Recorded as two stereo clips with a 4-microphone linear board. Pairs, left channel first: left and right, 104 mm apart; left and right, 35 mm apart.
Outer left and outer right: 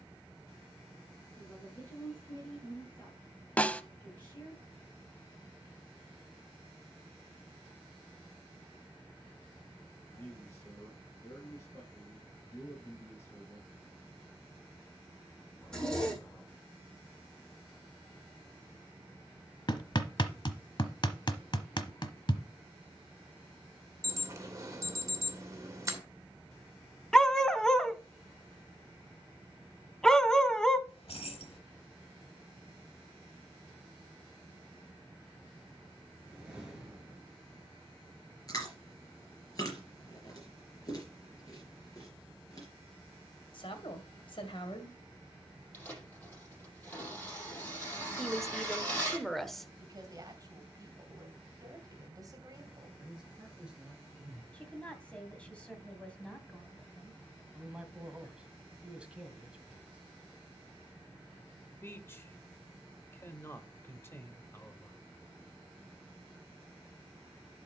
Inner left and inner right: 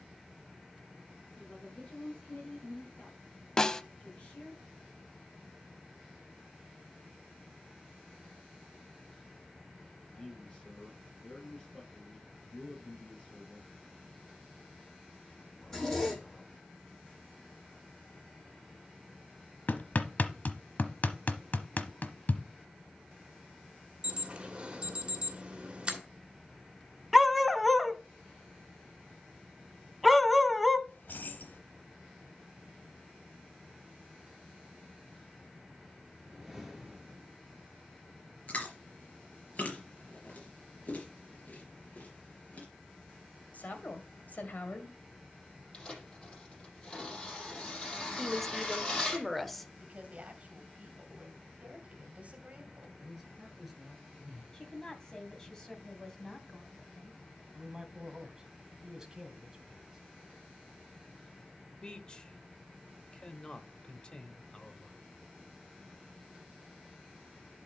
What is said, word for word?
There was a Vigilance Committee moved up. It should Dear sir, very respectfully, your obedient servant. Several, said Howard. He was even humorous. Because the actual people were very disagreeable. And his heart was not in it. She could not say that she certainly was not going with him. I mean, my poor horse. He was killed yesterday. Beach cannot contain our love.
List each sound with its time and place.
1.4 s a woman speaking: 20° left (ahead or behind), 5.5 m
3.6 s a snare drum: 15° left (ahead or behind), 0.6 m
10.1 s a man speaking: 25° left (ahead or behind), 7.5 m
15.6 s a zipper: 5° left (ahead or behind), 6 m
19.7 s hammering: 45° left (ahead or behind), 1.0 m
24.0 s an alarm: 30° right (ahead or behind), 2 m
27.1 s a dog barking: 5° left (ahead or behind), 0.7 m
30.9 s keys jangling: 65° left (ahead or behind), 1.3 m
36.2 s a whoosh: 10° right (ahead or behind), 3.5 m
38.5 s chewing: 35° left (ahead or behind), 3.5 m
43.5 s a woman speaking: 55° left (ahead or behind), 2.5 m
45.7 s tearing paper: 15° left (ahead or behind), 7.5 m
48.2 s a woman speaking: centre (ahead or behind), 1.0 m
49.8 s a woman speaking: 35° right (ahead or behind), 2.5 m
53.0 s a man speaking: 5° right (ahead or behind), 8 m
54.5 s a woman speaking: 10° left (ahead or behind), 3 m
57.5 s a man speaking: 10° right (ahead or behind), 2 m
61.8 s a man speaking: 25° left (ahead or behind), 1.2 m